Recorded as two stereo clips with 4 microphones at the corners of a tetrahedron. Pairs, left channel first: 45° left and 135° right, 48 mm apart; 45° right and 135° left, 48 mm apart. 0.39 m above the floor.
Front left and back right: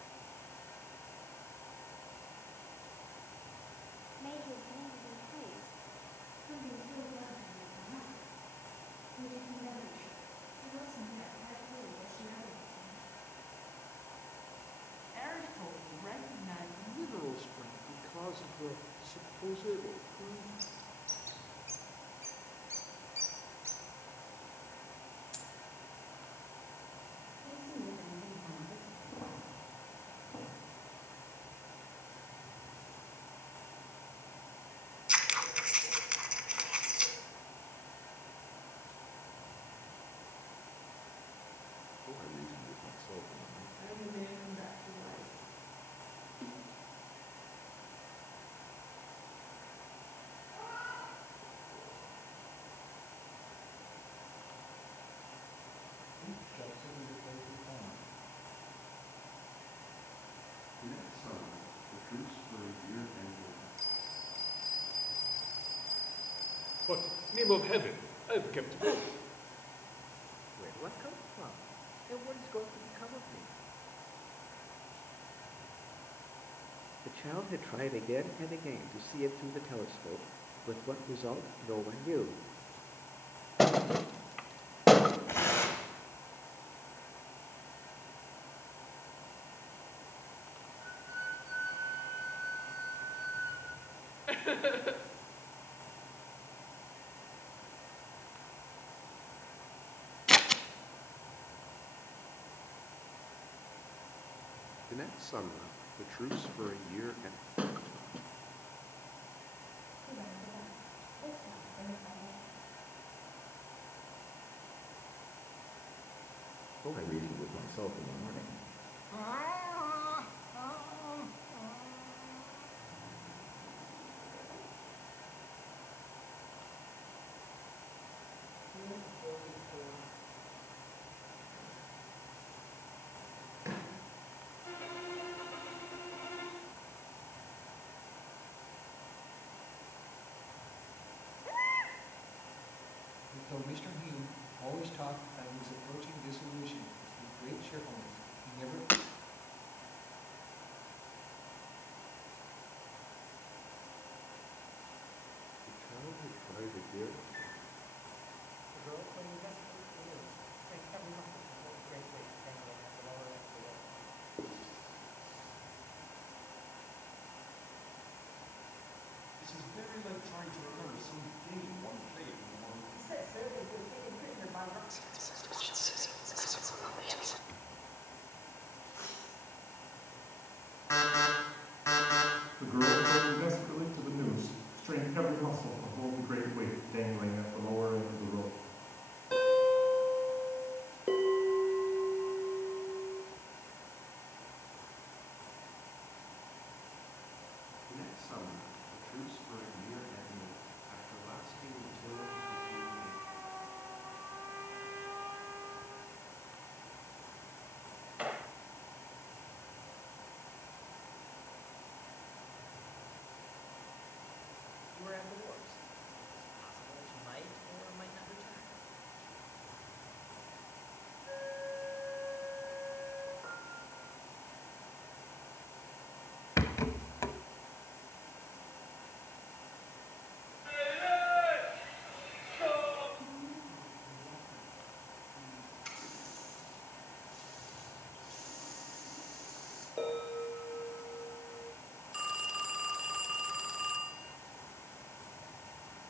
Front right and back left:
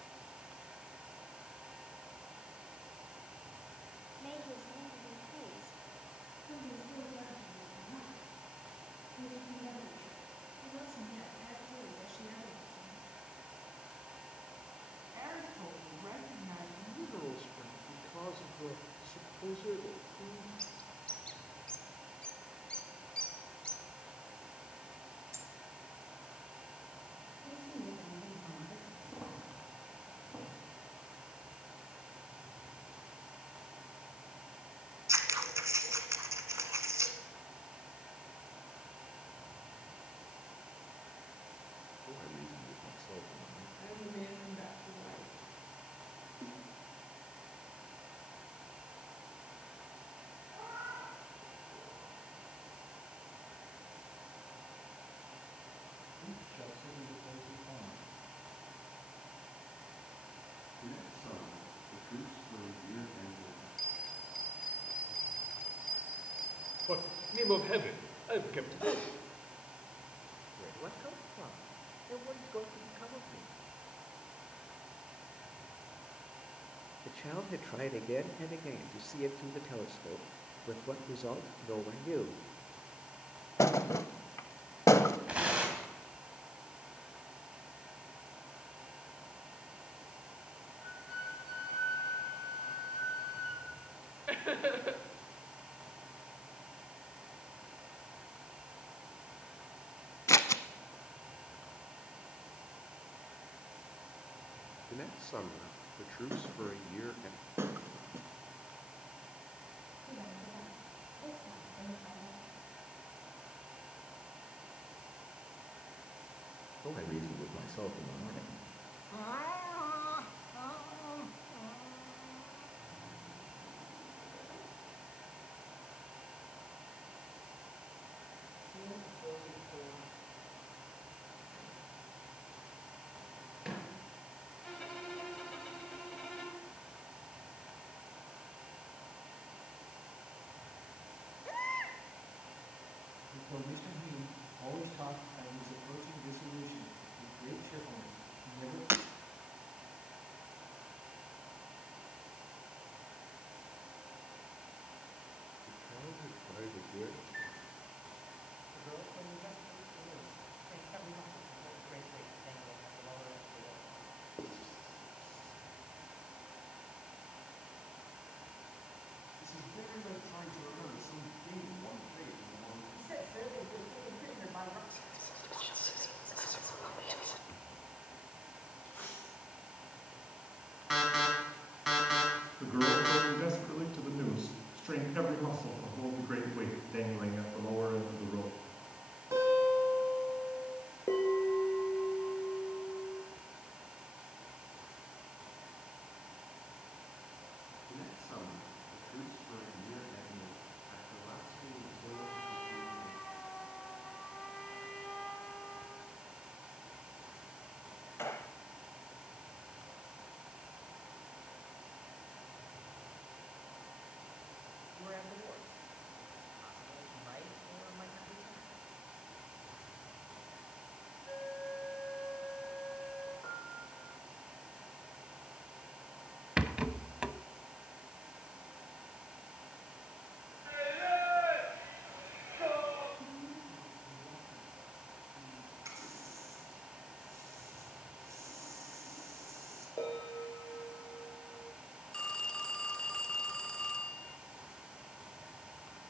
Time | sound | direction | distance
4.2 | a woman speaking | 55° left | 1.1 m
6.5 | a woman speaking | 60° right | 8 m
10.6 | a woman speaking | 140° right | 4.5 m
15.1 | a woman speaking | 125° left | 3 m
16.8 | a man speaking | 25° right | 1.1 m
20.6 | a bird | 115° right | 1.4 m
25.3 | a dropped coin | 120° left | 1.4 m
27.4 | a woman speaking | 105° right | 2 m
29.1 | a crack | 40° left | 5 m
35.1 | scissors | 155° left | 1.1 m
42.1 | a man speaking | 20° left | 1.0 m
43.8 | a woman speaking | 105° right | 5 m
46.4 | a snare drum | 155° left | 3.5 m
50.5 | a cat meowing | 110° left | 4 m
56.2 | a man speaking | 75° left | 2 m
60.8 | a man speaking | 45° right | 4.5 m
63.8 | a bell | 130° right | 8 m
66.9 | a man speaking | 100° left | 1.4 m
68.8 | a sneeze | 100° right | 1.8 m
70.6 | a man speaking | 145° left | 0.8 m
77.0 | a man speaking | 120° right | 0.8 m
83.6 | a thud | 45° right | 0.6 m
85.3 | tearing paper | 70° left | 2.5 m
90.8 | a flute | 130° right | 6.5 m
94.3 | laughter | 95° left | 1.4 m
100.3 | scissors | 40° right | 0.6 m
104.9 | a man speaking | 65° right | 0.7 m
106.3 | a thud | 165° left | 0.6 m
110.1 | a woman speaking | straight behind | 2.5 m
116.8 | a man speaking | 15° left | 1.2 m
119.1 | crying | 5° right | 0.5 m
122.8 | a splash | 70° right | 6.5 m
128.7 | a drawer | 140° right | 4.5 m
134.6 | a violin | 30° left | 2.5 m
141.4 | a baby crying | 20° left | 1.0 m
143.3 | a man speaking | 130° left | 2.5 m
148.9 | breaking glass | 95° left | 0.5 m
155.7 | a man speaking | 80° left | 1.2 m
157.3 | a microwave | 50° left | 0.9 m
158.7 | a man speaking | 155° right | 1.9 m
164.4 | writing | 100° right | 1.6 m
169.4 | a man speaking | 25° right | 2.5 m
172.9 | a man speaking | 170° right | 3.5 m
174.9 | whispering | 35° right | 1.0 m
177.5 | a rattle | 20° right | 1.7 m
178.8 | a dropped coin | 10° left | 3.5 m
180.9 | an alarm | 50° left | 3.5 m
182.6 | a man speaking | 150° right | 4 m
189.3 | a guitar | 120° left | 3.5 m
191.1 | a bell | 75° right | 2 m
197.9 | a man speaking | 45° right | 4 m
202.1 | a trumpet | 115° right | 2 m
208.2 | a gunshot | 70° right | 0.7 m
214.9 | a man speaking | 120° left | 2 m
221.2 | a flute | 55° right | 6 m
223.4 | a piano | 85° right | 3 m
226.6 | a rattle | 60° left | 0.6 m
230.7 | singing | 130° left | 2.5 m
233.2 | a woman speaking | 165° right | 3.5 m
235.8 | a running tap | 120° left | 4 m
240.0 | a bell | 60° right | 3.5 m
242.1 | a phone ringing | 85° right | 0.6 m